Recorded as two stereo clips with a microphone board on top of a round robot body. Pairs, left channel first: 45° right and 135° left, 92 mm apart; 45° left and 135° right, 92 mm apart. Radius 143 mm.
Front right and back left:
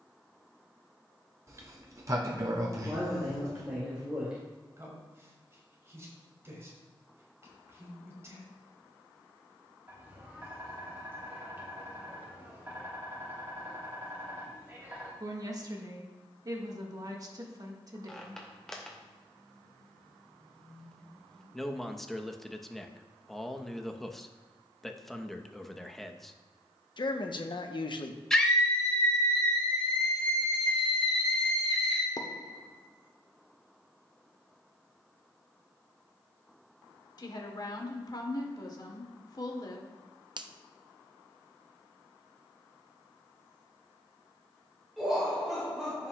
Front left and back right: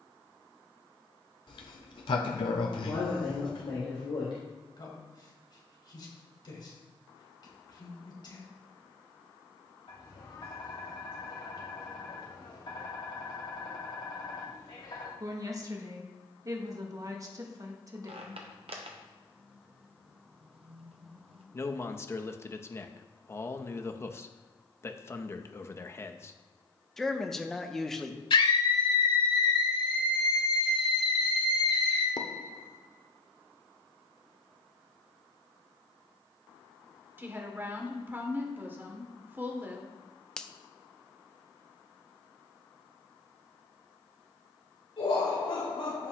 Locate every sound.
1.5 s a sliding door: 75° left, 0.5 m
2.8 s a man speaking: 60° left, 3 m
4.8 s a man speaking: 80° left, 3 m
9.9 s tapping: 70° left, 3 m
15.2 s a woman speaking: straight behind, 1.5 m
18.1 s a squeak: 130° right, 0.8 m
21.5 s a man speaking: 40° left, 0.9 m
27.0 s a man speaking: 40° right, 1.0 m
28.3 s a scream: 40° left, 3 m
32.2 s a pop: straight ahead, 0.6 m
37.2 s a woman speaking: 70° right, 1.9 m
40.4 s a finger snap: 125° left, 0.7 m
45.0 s laughter: 50° left, 3.5 m